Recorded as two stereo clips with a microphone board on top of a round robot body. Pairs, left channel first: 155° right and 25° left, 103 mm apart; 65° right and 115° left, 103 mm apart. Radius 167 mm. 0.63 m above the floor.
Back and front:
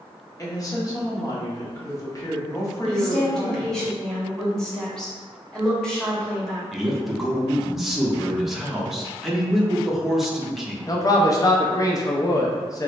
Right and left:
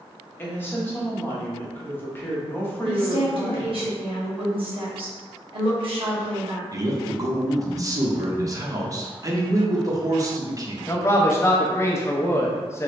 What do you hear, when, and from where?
0.4 s a woman speaking: 125° right, 1.3 m
2.9 s a woman speaking: 120° left, 1.6 m
6.7 s a man speaking: 110° left, 0.9 m
10.9 s a man speaking: 120° right, 0.6 m